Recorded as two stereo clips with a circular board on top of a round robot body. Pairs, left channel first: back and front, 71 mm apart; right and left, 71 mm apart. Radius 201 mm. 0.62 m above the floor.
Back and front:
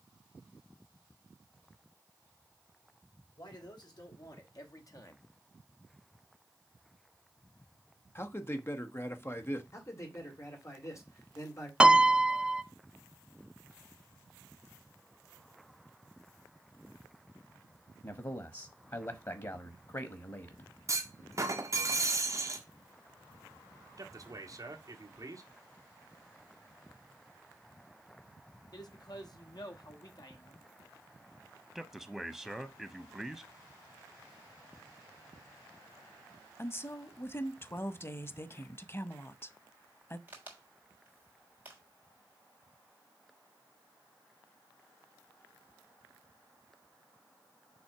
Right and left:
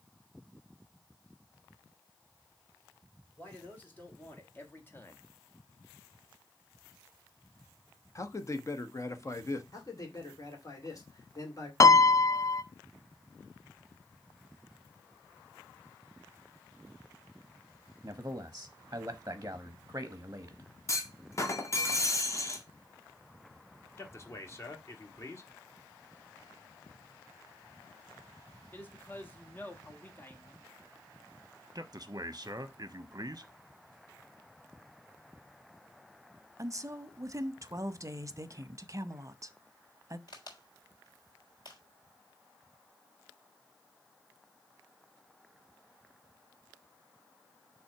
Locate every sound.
3.4 s a man speaking: 160° right, 3.5 m; by 5.2 s 140° right, 1.3 m
8.2 s a man speaking: 130° right, 1.2 m
9.7 s a man speaking: 130° right, 2.5 m
11.8 s a piano: 75° right, 0.7 m
18.0 s a man speaking: 140° left, 1.1 m
20.9 s a clunk: 45° right, 1.4 m
24.0 s a man speaking: 40° right, 1.4 m
28.7 s a man speaking: 155° right, 1.7 m
31.8 s a man speaking: 90° left, 0.8 m
36.6 s a woman speaking: 130° left, 0.9 m
40.3 s a crack: 65° right, 3.5 m